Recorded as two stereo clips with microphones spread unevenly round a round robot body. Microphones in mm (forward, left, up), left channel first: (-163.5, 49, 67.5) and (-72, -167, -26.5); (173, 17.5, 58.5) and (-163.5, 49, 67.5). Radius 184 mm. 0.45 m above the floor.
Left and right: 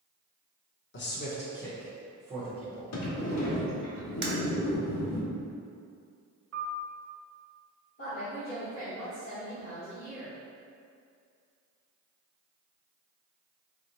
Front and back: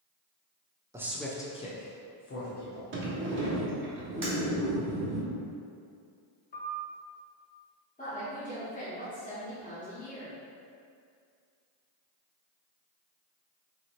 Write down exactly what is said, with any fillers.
A swift kick for the people. But my good young friend wants seventy pounds a year.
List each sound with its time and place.
0.9 s a man speaking: 100° left, 0.7 m; by 2.9 s 40° right, 1.1 m
2.9 s a sliding door: 125° left, 1.1 m
4.2 s breaking glass: 100° right, 1.5 m
6.5 s a piano: 70° right, 0.7 m
8.0 s a woman speaking: 45° left, 1.7 m